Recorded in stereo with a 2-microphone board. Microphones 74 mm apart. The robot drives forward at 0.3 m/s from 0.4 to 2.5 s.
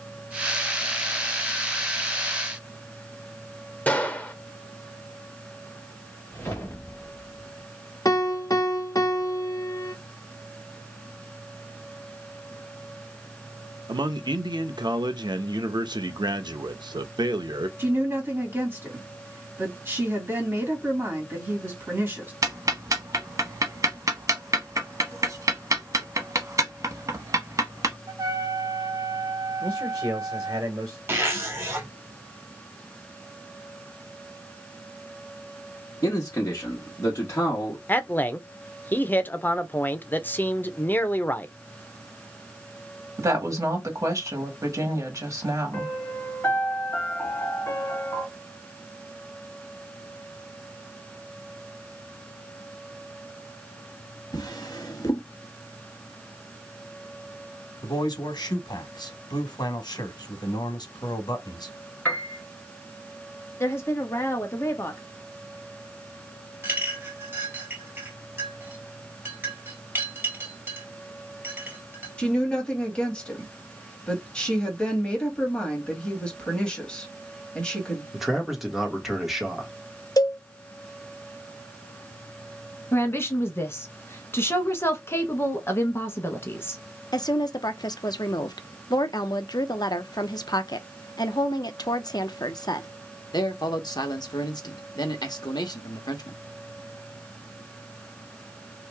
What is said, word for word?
Among Indian college and university graduates, a failure. She knew nothing against him, but she had then made up her mind that he was pernicious. Mister Shields has had a most... In this condition, the Tutao... At length, he hit upon a point that seemed nearly right. That was not the question with Virginia just now. The boys wore shoe packs, blue flannel shirts with enormous pearl buttons. There has been a row at the Reebok. She knew nothing against him, but she had then made up her mind that he was pernicious, and she could... The trappers did not return a shot. Her ambition was this, to show herself capable of impossibilities. As soon as the breakfast was removed, Lord Elmwood drew the letter from his pocket, and holding it toward Sandford, said... There followed silence for an instant, then an exclamation from the Frenchman.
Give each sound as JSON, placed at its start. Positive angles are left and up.
{"t": 3.9, "sound": "a gunshot", "side_deg": 20, "distance_m": 0.7}
{"t": 6.3, "sound": "a whoosh", "side_deg": 35, "distance_m": 1.6}
{"t": 8.1, "sound": "a piano", "side_deg": 55, "distance_m": 0.7}
{"t": 13.9, "sound": "a man speaking", "side_deg": -75, "distance_m": 0.7}
{"t": 17.8, "sound": "a woman speaking", "side_deg": -30, "distance_m": 2.0}
{"t": 22.4, "sound": "ticking", "side_deg": -50, "distance_m": 0.9}
{"t": 28.1, "sound": "a trumpet", "side_deg": -70, "distance_m": 1.3}
{"t": 29.6, "sound": "a man speaking", "side_deg": -60, "distance_m": 1.2}
{"t": 31.1, "sound": "a zipper", "side_deg": -35, "distance_m": 2.0}
{"t": 36.0, "sound": "a man speaking", "side_deg": 40, "distance_m": 1.4}
{"t": 37.9, "sound": "a man speaking", "side_deg": 25, "distance_m": 0.6}
{"t": 43.2, "sound": "a woman speaking", "side_deg": -45, "distance_m": 1.6}
{"t": 45.7, "sound": "a piano", "side_deg": 35, "distance_m": 2.0}
{"t": 54.3, "sound": "a drawer", "side_deg": 65, "distance_m": 1.0}
{"t": 57.8, "sound": "a man speaking", "side_deg": 70, "distance_m": 1.3}
{"t": 62.0, "sound": "a piano", "side_deg": 25, "distance_m": 2.0}
{"t": 63.6, "sound": "a woman speaking", "side_deg": 35, "distance_m": 1.1}
{"t": 66.6, "sound": "a clink", "side_deg": -30, "distance_m": 2.0}
{"t": 72.2, "sound": "a woman speaking", "side_deg": 15, "distance_m": 2.0}
{"t": 78.1, "sound": "a man speaking", "side_deg": -5, "distance_m": 1.7}
{"t": 80.2, "sound": "a cowbell", "side_deg": 55, "distance_m": 0.7}
{"t": 82.9, "sound": "a woman speaking", "side_deg": 35, "distance_m": 1.1}
{"t": 87.1, "sound": "a woman speaking", "side_deg": 60, "distance_m": 0.6}
{"t": 93.3, "sound": "a man speaking", "side_deg": 65, "distance_m": 1.0}